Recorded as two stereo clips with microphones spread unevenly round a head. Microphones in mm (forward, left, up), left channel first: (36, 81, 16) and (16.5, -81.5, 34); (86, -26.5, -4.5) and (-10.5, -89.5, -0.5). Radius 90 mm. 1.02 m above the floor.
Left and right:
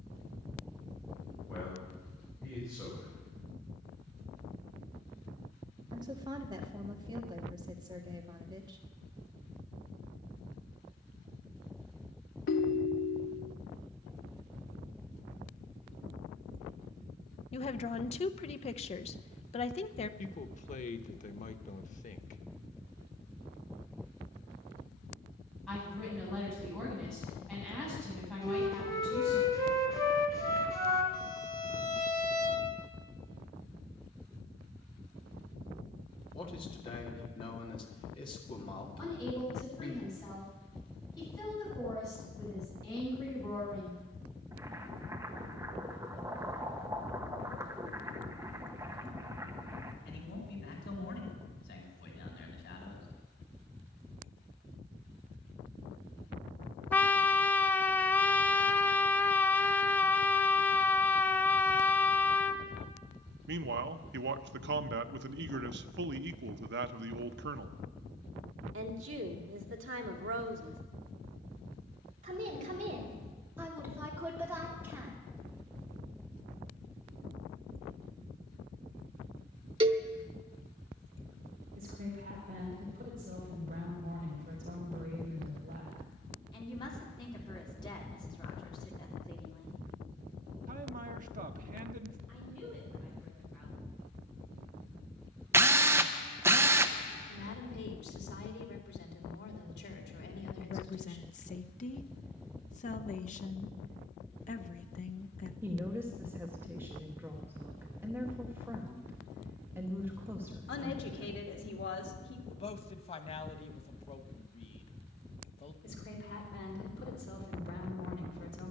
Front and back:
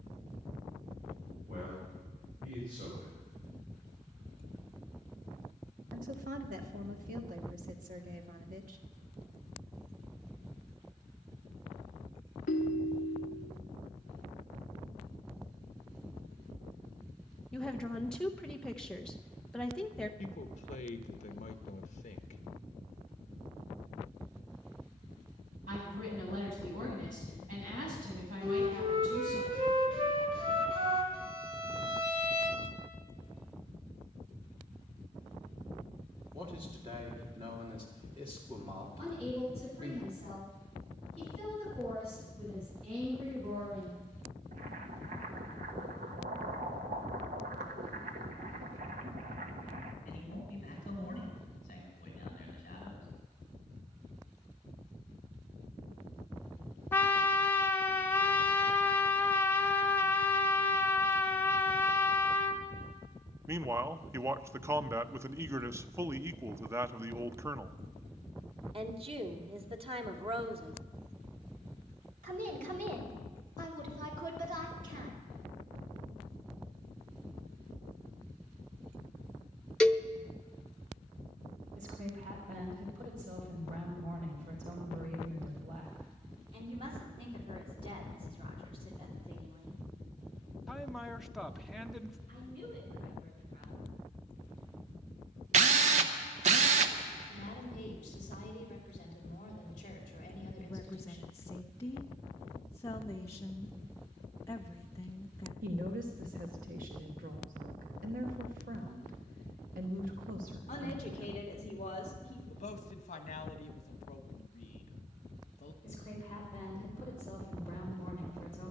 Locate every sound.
1.5 s a man speaking: 160° left, 5.5 m
5.9 s a woman speaking: 165° right, 1.6 m
12.5 s a ringtone: 50° left, 0.6 m
17.5 s a woman speaking: 115° left, 0.7 m
20.2 s a man speaking: 45° left, 1.1 m
25.7 s a woman speaking: 170° left, 7.5 m
28.4 s a flute: 160° left, 1.9 m
31.1 s a violin: 145° left, 2.5 m
36.3 s a man speaking: 145° left, 2.5 m
39.0 s a woman speaking: 155° left, 9 m
44.5 s boiling: 175° right, 1.0 m
50.0 s a man speaking: 75° left, 5.5 m
56.9 s a trumpet: 50° left, 0.7 m
63.5 s a man speaking: 80° right, 0.7 m
68.7 s a woman speaking: 110° right, 2 m
72.2 s a woman speaking: 145° right, 3 m
73.6 s a woman speaking: 175° right, 3 m
79.8 s a cowbell: 50° right, 1.0 m
81.8 s a woman speaking: 145° right, 4 m
86.5 s a woman speaking: 150° left, 3 m
90.7 s a man speaking: 60° right, 0.7 m
92.3 s a woman speaking: 170° left, 8.5 m
95.5 s a drill: 175° right, 0.7 m
97.3 s a woman speaking: 75° left, 3 m
100.6 s a woman speaking: 100° left, 0.9 m
105.6 s a woman speaking: 175° right, 1.0 m
110.7 s a woman speaking: 95° left, 2.5 m
112.5 s a man speaking: 35° left, 1.3 m
115.8 s a woman speaking: 110° left, 4.5 m